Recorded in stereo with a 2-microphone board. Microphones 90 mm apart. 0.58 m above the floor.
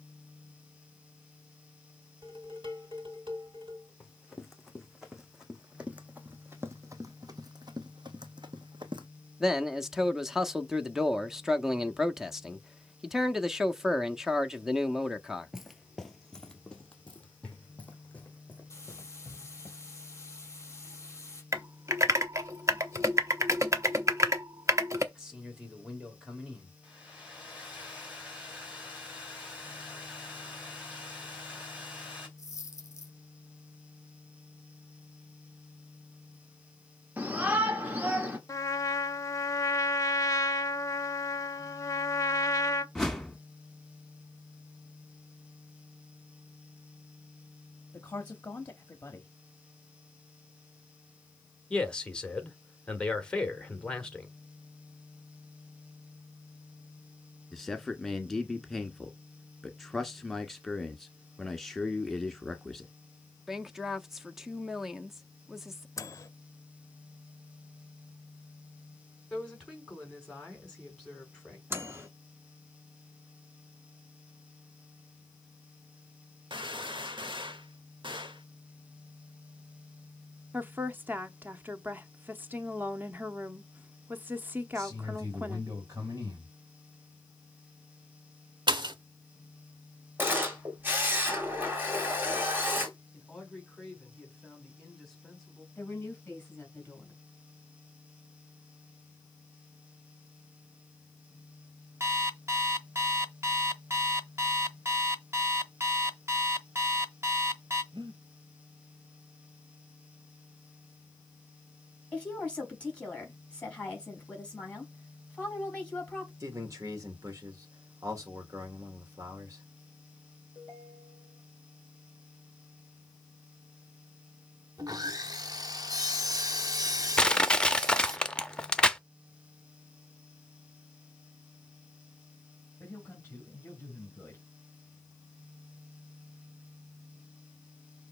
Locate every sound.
2.2 s dishes clattering: 75° right (ahead or behind), 2.5 m
4.0 s running footsteps: 5° left (ahead or behind), 1.9 m; by 9.1 s 65° right (ahead or behind), 1.4 m
9.4 s a man speaking: 5° right (ahead or behind), 0.6 m
15.5 s footsteps: 5° right (ahead or behind), 0.7 m; by 19.7 s 20° left (ahead or behind), 2.5 m
18.7 s frying: 30° left (ahead or behind), 4 m
21.5 s typing on a keyboard: 35° right (ahead or behind), 0.8 m
25.1 s a man speaking: 10° right (ahead or behind), 3 m
26.8 s a hair dryer: 15° right (ahead or behind), 3 m
32.4 s a dropped coin: 35° left (ahead or behind), 3 m
37.2 s a shout: 20° right (ahead or behind), 1.1 m
38.5 s a trumpet: 40° left (ahead or behind), 0.6 m
43.0 s a whoosh: centre (ahead or behind), 1.4 m
47.9 s a woman speaking: 20° left (ahead or behind), 1.3 m
51.7 s a man speaking: 10° left (ahead or behind), 1.4 m
57.5 s a man speaking: centre (ahead or behind), 1.5 m
63.5 s a woman speaking: 5° right (ahead or behind), 0.6 m
66.0 s a microwave: 40° left (ahead or behind), 0.6 m
69.3 s a woman speaking: 10° left (ahead or behind), 5 m
71.7 s a microwave: 25° right (ahead or behind), 0.9 m
76.5 s a gunshot: 75° right (ahead or behind), 0.8 m
80.5 s a woman speaking: 20° right (ahead or behind), 0.8 m
84.7 s a man speaking: 40° right (ahead or behind), 2.5 m
88.7 s a pop: 65° right (ahead or behind), 1.1 m
90.2 s a camera shutter: 25° right (ahead or behind), 3 m
93.1 s a man speaking: 5° left (ahead or behind), 4 m
95.8 s a woman speaking: 25° left (ahead or behind), 3.5 m
102.0 s an alarm clock: 35° right (ahead or behind), 0.7 m
107.9 s breathing: 80° right, 1.5 m
112.1 s a woman speaking: 15° left (ahead or behind), 4.5 m
116.4 s a man speaking: 40° right (ahead or behind), 1.5 m
120.5 s a ringtone: 10° left (ahead or behind), 4 m
124.8 s sawing: 45° right (ahead or behind), 0.7 m
127.2 s crushing: 10° left (ahead or behind), 0.5 m
132.8 s a man speaking: 20° left (ahead or behind), 3.5 m